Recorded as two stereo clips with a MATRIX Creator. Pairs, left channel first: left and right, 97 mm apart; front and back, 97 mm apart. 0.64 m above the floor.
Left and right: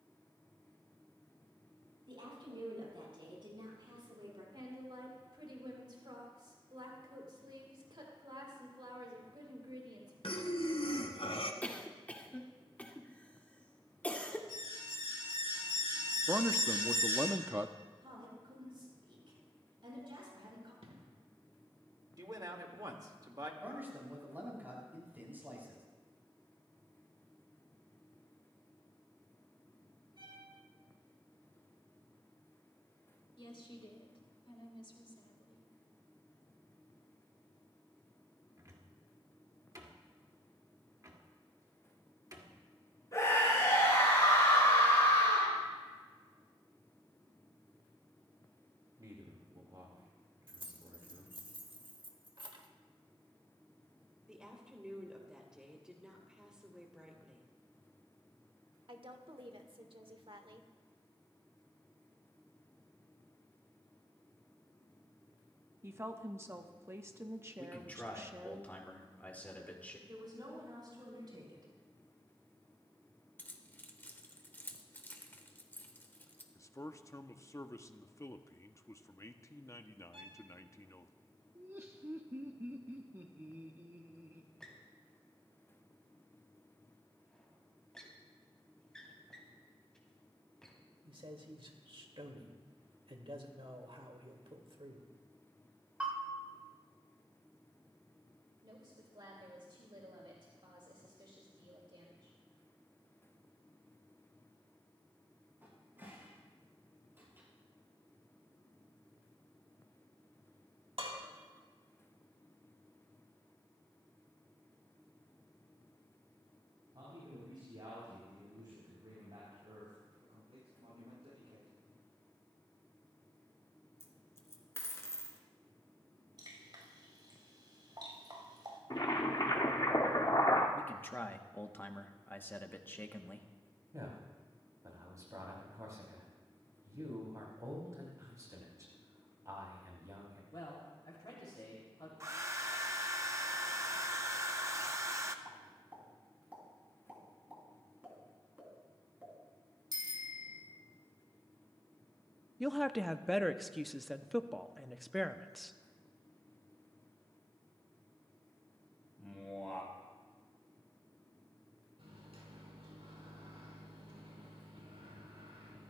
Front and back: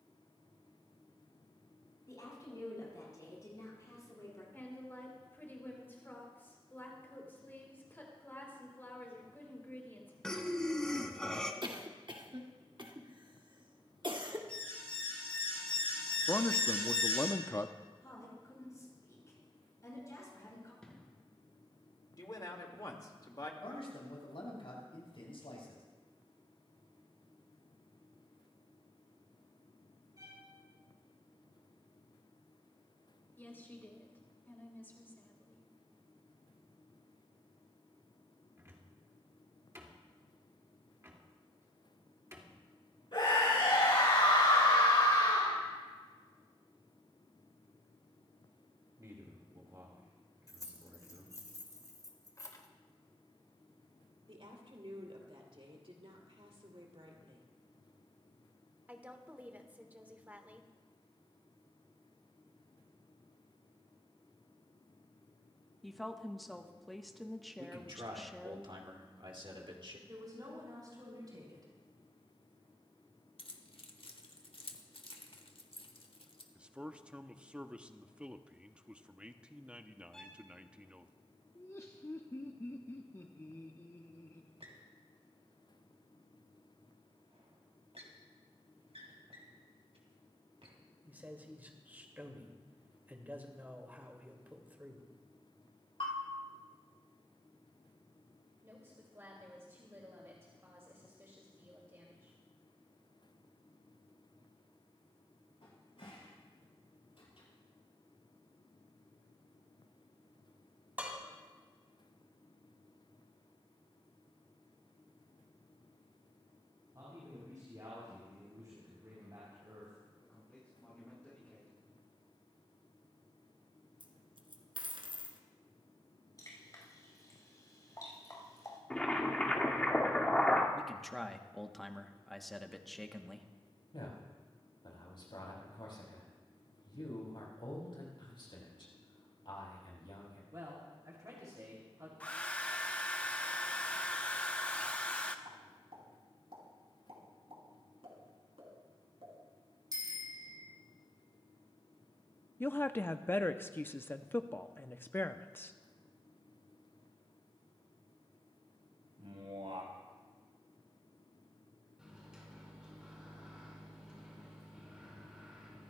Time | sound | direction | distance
2.1 | a woman speaking | 55° right | 6.5 m
4.5 | a woman speaking | 65° right | 2.5 m
10.2 | breathing | 85° left | 1.4 m
11.6 | a cough | 165° left | 1.8 m
14.5 | an alarm | 75° right | 8 m
16.3 | a man speaking | 35° right | 0.6 m
17.8 | a woman speaking | 55° right | 7 m
20.8 | an explosion | 80° right | 1.6 m
22.2 | a man speaking | 45° right | 1.8 m
23.6 | a man speaking | 20° right | 5 m
30.2 | a violin | 130° right | 5.5 m
33.4 | a woman speaking | 70° left | 3 m
38.6 | a cupboard door | 125° right | 1.6 m
43.1 | a scream | 40° left | 6 m
49.0 | a man speaking | 130° right | 1.7 m
50.5 | keys jangling | 55° right | 1.3 m
54.3 | a woman speaking | 170° right | 2.5 m
58.9 | a woman speaking | 110° right | 1.4 m
65.8 | a woman speaking | 85° right | 0.9 m
67.6 | a man speaking | 160° left | 2 m
70.1 | a woman speaking | 130° right | 5 m
73.4 | keys jangling | 20° left | 1.2 m
76.5 | a man speaking | 110° left | 0.6 m
80.1 | a violin | 85° right | 4 m
81.5 | laughter | 40° right | 0.9 m
84.6 | a squeak | 175° left | 2.5 m
91.0 | a man speaking | 110° right | 2 m
96.0 | a bell | 10° right | 5 m
98.6 | a woman speaking | 120° right | 2.5 m
105.6 | a cupboard door | 20° right | 4.5 m
111.0 | dishes clattering | 105° right | 2.5 m
117.0 | a man speaking | 130° right | 5 m
120.2 | a man speaking | 75° right | 7.5 m
124.0 | a dropped coin | 150° left | 1.5 m
126.4 | dripping | 50° right | 4 m
128.9 | boiling | 75° left | 1.7 m
130.8 | a man speaking | 85° left | 0.8 m
133.9 | a man speaking | 35° right | 5 m
140.5 | a man speaking | 130° left | 2.5 m
142.2 | a hair dryer | 60° right | 0.7 m
145.4 | a pop | 165° right | 3 m
149.9 | a bicycle bell | 130° right | 3 m
152.6 | a woman speaking | straight ahead | 0.5 m
159.2 | a man speaking | 175° left | 5 m
162.0 | a microwave | 100° right | 5 m